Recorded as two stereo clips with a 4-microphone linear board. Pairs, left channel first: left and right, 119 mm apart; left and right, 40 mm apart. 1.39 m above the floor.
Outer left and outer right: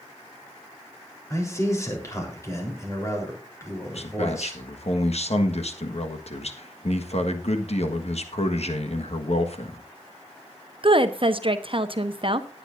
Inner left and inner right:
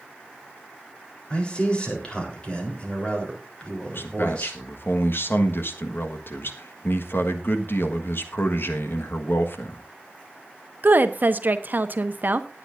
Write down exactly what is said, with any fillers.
I see, said Tom again, in a rather bewildered voice. With only some distant relatives, and he thought a good deal of his protégée in her welfare. Good, says Drakestail to himself.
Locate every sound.
1.3 s a man speaking: 25° left (ahead or behind), 4 m
3.9 s a man speaking: 60° left (ahead or behind), 1.5 m
10.8 s a woman speaking: 45° right (ahead or behind), 1.0 m